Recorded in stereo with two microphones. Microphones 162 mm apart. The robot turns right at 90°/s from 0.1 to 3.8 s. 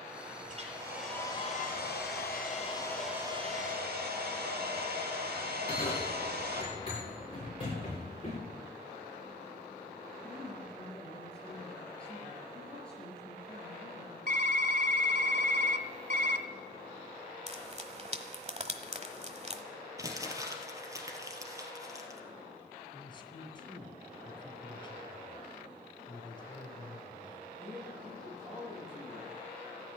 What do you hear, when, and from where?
0.5 s a hair dryer: 50° right, 5.5 m; by 6.6 s 110° right, 5.5 m
5.6 s a bell: 30° left (ahead or behind), 10 m
10.2 s a woman speaking: 5° left (ahead or behind), 4.5 m
14.3 s typing on a keyboard: 55° right (ahead or behind), 1.0 m
17.5 s frying: 40° right (ahead or behind), 1.2 m
20.0 s crumpling: 20° right (ahead or behind), 2 m
22.9 s a man speaking: 30° left (ahead or behind), 2.5 m
27.6 s a man speaking: 5° right (ahead or behind), 9 m